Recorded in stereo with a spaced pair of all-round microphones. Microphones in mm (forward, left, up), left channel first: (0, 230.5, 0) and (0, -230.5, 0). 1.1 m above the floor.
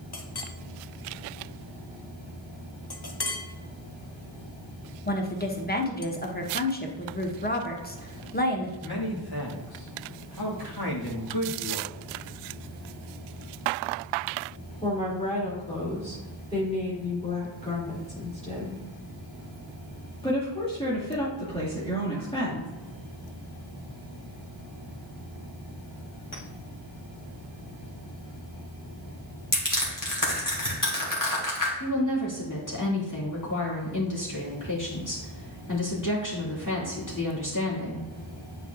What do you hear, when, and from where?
0.1 s a clink: 55° left (ahead or behind), 0.8 m
5.1 s a woman speaking: 20° left (ahead or behind), 1.0 m
8.8 s a man speaking: 50° left (ahead or behind), 1.5 m
14.8 s a woman speaking: 15° left (ahead or behind), 2.5 m
20.2 s a woman speaking: 10° left (ahead or behind), 2.0 m
26.3 s a clink: 70° left (ahead or behind), 1.6 m
29.5 s crushing: 40° left (ahead or behind), 2 m
31.8 s a woman speaking: 40° left (ahead or behind), 2.5 m